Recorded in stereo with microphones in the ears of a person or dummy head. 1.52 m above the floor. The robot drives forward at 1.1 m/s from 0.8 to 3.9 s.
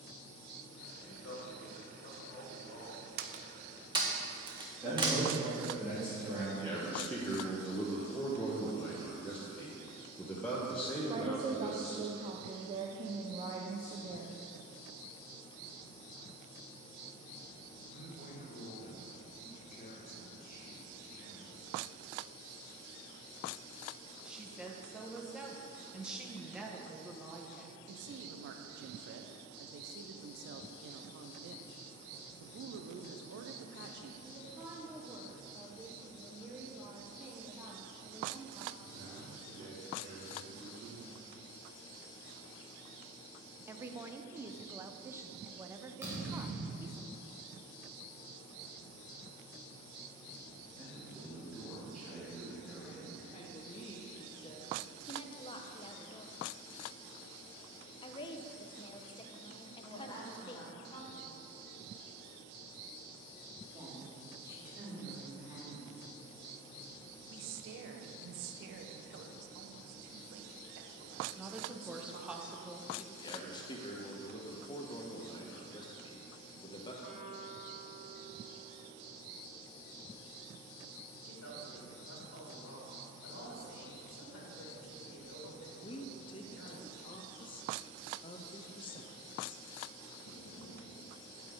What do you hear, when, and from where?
1.1 s a man speaking: 80° left, 2 m; by 3.1 s 45° left (ahead or behind), 3 m
3.2 s a door slam: 55° right (ahead or behind), 0.6 m; by 5.2 s 25° right (ahead or behind), 1.1 m
4.8 s a man speaking: 10° right (ahead or behind), 3 m
6.6 s a man speaking: 10° left (ahead or behind), 1.0 m
11.1 s a woman speaking: 30° right (ahead or behind), 0.7 m
17.9 s a man speaking: 55° left (ahead or behind), 2.0 m
24.2 s a woman speaking: 10° right (ahead or behind), 1.1 m
27.9 s a woman speaking: 65° right (ahead or behind), 0.7 m
34.2 s a woman speaking: 10° right (ahead or behind), 1.0 m
38.8 s a man speaking: 65° right (ahead or behind), 2 m
43.7 s a woman speaking: 15° right (ahead or behind), 0.6 m
46.0 s a thud: 15° right (ahead or behind), 3 m
50.8 s a man speaking: centre (ahead or behind), 2.5 m
53.3 s a woman speaking: 25° left (ahead or behind), 1.1 m
55.1 s a woman speaking: 25° left (ahead or behind), 0.8 m
59.8 s a woman speaking: 25° left (ahead or behind), 2 m
63.7 s a woman speaking: 15° right (ahead or behind), 3 m
67.3 s a woman speaking: 65° right (ahead or behind), 1.0 m
71.4 s a woman speaking: 5° right (ahead or behind), 1.0 m
73.2 s a man speaking: 25° left (ahead or behind), 1.2 m
77.0 s a guitar: 70° right (ahead or behind), 3.5 m
81.2 s a man speaking: 85° left, 2 m
85.8 s a woman speaking: 25° left (ahead or behind), 0.6 m
90.2 s knocking: 70° left (ahead or behind), 1.3 m